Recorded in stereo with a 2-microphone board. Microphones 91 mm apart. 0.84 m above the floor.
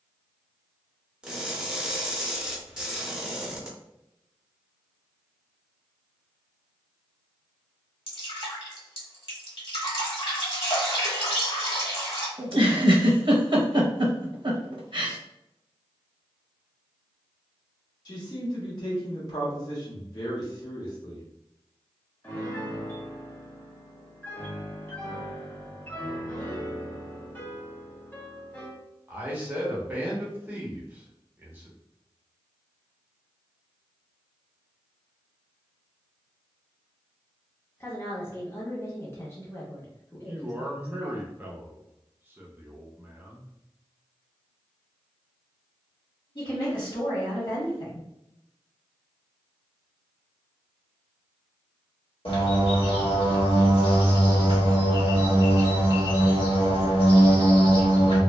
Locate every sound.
1.2 s crushing: 10° right (ahead or behind), 0.7 m
8.1 s dripping: 65° left (ahead or behind), 1.2 m
12.4 s a giggle: 55° right (ahead or behind), 0.6 m
18.1 s a man speaking: 45° left (ahead or behind), 1.0 m
22.2 s a piano: 20° left (ahead or behind), 0.8 m
29.1 s a man speaking: 20° right (ahead or behind), 0.7 m
37.8 s a woman speaking: 25° left (ahead or behind), 0.9 m
40.2 s a man speaking: 20° right (ahead or behind), 0.6 m
46.4 s a woman speaking: 60° left (ahead or behind), 1.3 m
52.2 s a bird: 70° left (ahead or behind), 1.1 m